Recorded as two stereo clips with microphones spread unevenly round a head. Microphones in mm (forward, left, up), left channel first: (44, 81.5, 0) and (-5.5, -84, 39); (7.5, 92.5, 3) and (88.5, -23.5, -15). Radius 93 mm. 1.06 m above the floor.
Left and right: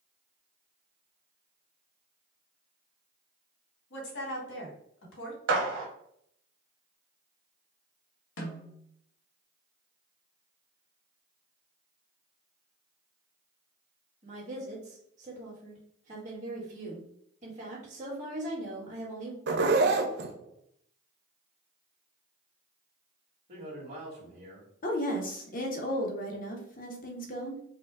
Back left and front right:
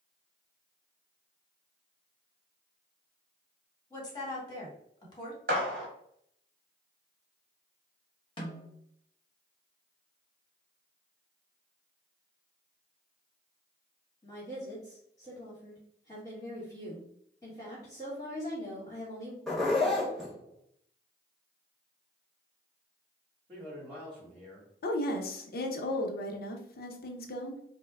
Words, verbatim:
What's that out there? A port? My visits, said Lawford, have been very few. In fact, so far as I know, I have only... three hundred miles from here. Oh yes, it's old right enough, as things go.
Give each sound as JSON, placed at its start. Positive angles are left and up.
{"t": 3.9, "sound": "a woman speaking", "azimuth_deg": 65, "distance_m": 2.5}
{"t": 5.5, "sound": "a gunshot", "azimuth_deg": -100, "distance_m": 1.2}
{"t": 8.4, "sound": "a snare drum", "azimuth_deg": 70, "distance_m": 1.5}
{"t": 14.2, "sound": "a woman speaking", "azimuth_deg": -160, "distance_m": 1.8}
{"t": 19.5, "sound": "a zipper", "azimuth_deg": -145, "distance_m": 0.5}
{"t": 23.5, "sound": "a man speaking", "azimuth_deg": -160, "distance_m": 1.8}
{"t": 24.8, "sound": "a woman speaking", "azimuth_deg": 110, "distance_m": 0.7}